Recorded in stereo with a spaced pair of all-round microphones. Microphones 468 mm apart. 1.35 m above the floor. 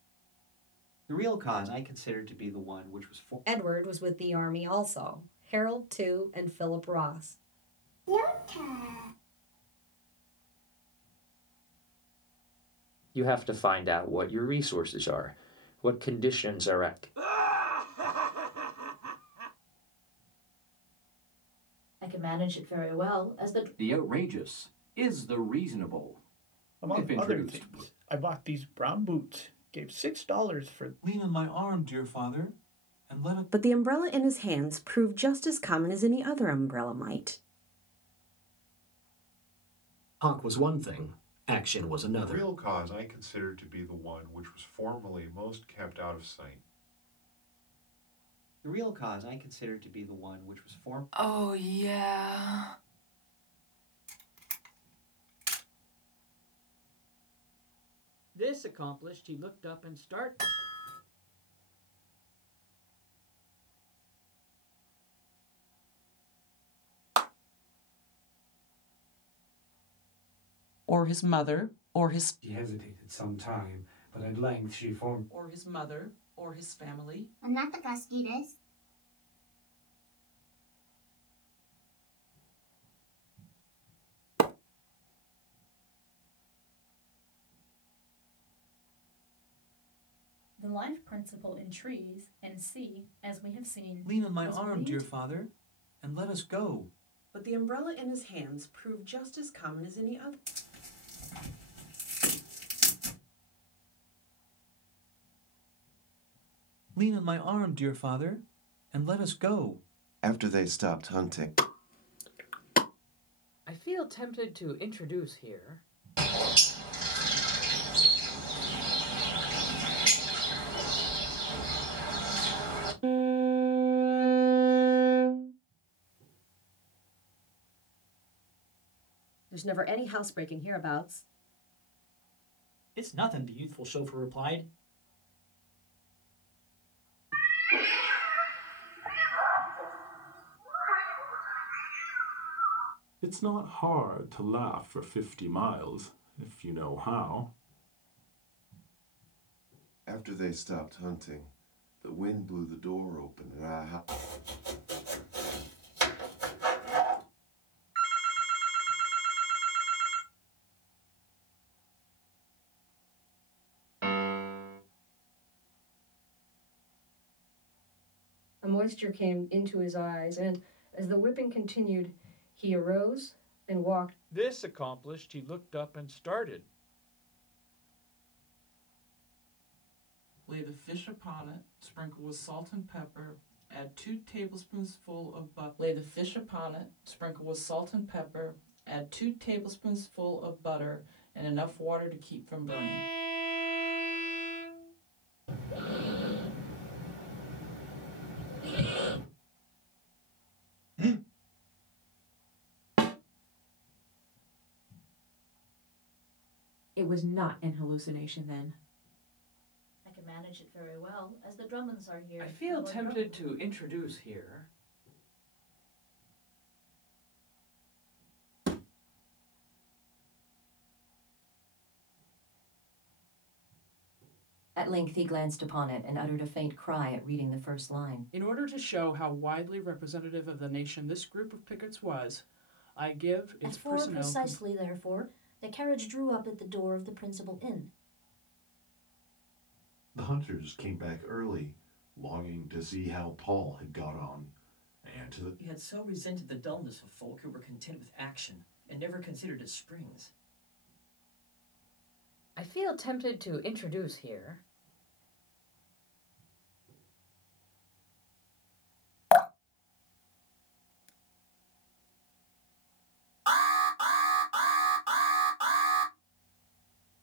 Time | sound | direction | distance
1.1 | a man speaking | 65° right (ahead or behind) | 1.2 m
3.5 | a woman speaking | 15° right (ahead or behind) | 0.9 m
8.1 | a child speaking | 45° right (ahead or behind) | 1.3 m
13.2 | a man speaking | 10° left (ahead or behind) | 0.8 m
17.2 | laughter | 35° right (ahead or behind) | 0.5 m
22.0 | a woman speaking | 75° right (ahead or behind) | 2.5 m
23.8 | a man speaking | 80° right | 4 m
26.8 | a man speaking | 15° right (ahead or behind) | 0.6 m
31.0 | a man speaking | 85° right | 3 m
33.5 | a woman speaking | 5° right (ahead or behind) | 0.5 m
40.2 | a man speaking | 35° right (ahead or behind) | 1.1 m
42.2 | a man speaking | 75° right (ahead or behind) | 2 m
48.6 | a man speaking | 65° right (ahead or behind) | 1.5 m
51.1 | a woman speaking | 45° right (ahead or behind) | 1.1 m
54.1 | a camera shutter | 40° right (ahead or behind) | 1.4 m
58.4 | a man speaking | 30° right (ahead or behind) | 0.6 m
60.4 | a chime | 85° right | 4 m
67.2 | a clap | 80° right | 1.1 m
70.9 | a woman speaking | 65° left (ahead or behind) | 0.5 m
72.4 | a man speaking | 85° right | 2.5 m
75.3 | a woman speaking | 85° right | 2.0 m
77.4 | a woman speaking | 50° right (ahead or behind) | 1.2 m
84.4 | a splash | 35° right (ahead or behind) | 0.7 m
90.6 | a woman speaking | 60° right (ahead or behind) | 2 m
94.0 | a man speaking | 75° right (ahead or behind) | 1.1 m
97.3 | a woman speaking | 85° right | 2.5 m
100.5 | tearing paper | 75° right (ahead or behind) | 4 m
107.0 | a man speaking | 75° right (ahead or behind) | 0.6 m
110.2 | a man speaking | 70° right (ahead or behind) | 0.6 m
111.6 | a pop | 20° left (ahead or behind) | 0.5 m
113.7 | a man speaking | 10° left (ahead or behind) | 0.8 m
116.2 | a bird | 60° right (ahead or behind) | 1.0 m
123.0 | a violin | 25° right (ahead or behind) | 0.9 m
129.5 | a woman speaking | 35° left (ahead or behind) | 0.6 m
133.0 | a man speaking | 50° right (ahead or behind) | 1.8 m
137.3 | a cat meowing | 5° right (ahead or behind) | 0.6 m
143.2 | a man speaking | 45° right (ahead or behind) | 0.6 m
150.1 | a man speaking | 80° right | 2.5 m
154.1 | chopping | 75° right (ahead or behind) | 2.0 m
157.9 | a phone ringing | 65° right (ahead or behind) | 4 m
164.0 | a piano | 75° right (ahead or behind) | 1.8 m
168.6 | a woman speaking | 75° right (ahead or behind) | 3 m
174.3 | a man speaking | centre (ahead or behind) | 0.6 m
180.5 | a woman speaking | 85° right | 4 m
185.8 | a woman speaking | 90° right | 4 m
192.7 | a violin | 15° left (ahead or behind) | 1.3 m
195.5 | breathing | 80° right | 2.5 m
201.0 | breathing | 30° right (ahead or behind) | 1.2 m
203.0 | a snare drum | 50° right (ahead or behind) | 0.8 m
207.0 | a woman speaking | 60° right (ahead or behind) | 2.5 m
210.1 | a woman speaking | 85° right | 3 m
212.4 | a man speaking | 65° right (ahead or behind) | 3 m
218.7 | a thud | 25° right (ahead or behind) | 1.1 m
224.8 | a woman speaking | 75° right (ahead or behind) | 1.8 m
228.3 | a woman speaking | 70° right (ahead or behind) | 0.9 m
233.6 | a woman speaking | 55° right (ahead or behind) | 1.7 m
240.2 | a man speaking | 55° right (ahead or behind) | 1.3 m
245.6 | a man speaking | 65° right (ahead or behind) | 3.5 m
252.6 | a man speaking | 10° left (ahead or behind) | 0.9 m
259.3 | dripping | 65° left (ahead or behind) | 0.6 m
263.5 | an alarm | 80° right | 2.5 m